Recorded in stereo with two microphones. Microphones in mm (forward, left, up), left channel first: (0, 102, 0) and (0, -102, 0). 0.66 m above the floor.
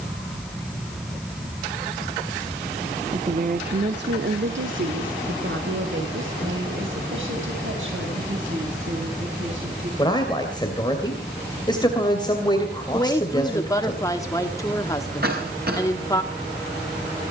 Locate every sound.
3.1 s a woman speaking: 30° right (ahead or behind), 1.0 m; by 9.9 s 70° right (ahead or behind), 5.5 m
10.0 s a man speaking: 20° left (ahead or behind), 2.5 m
12.9 s a woman speaking: 15° left (ahead or behind), 1.6 m
15.2 s a cough: 50° right (ahead or behind), 5 m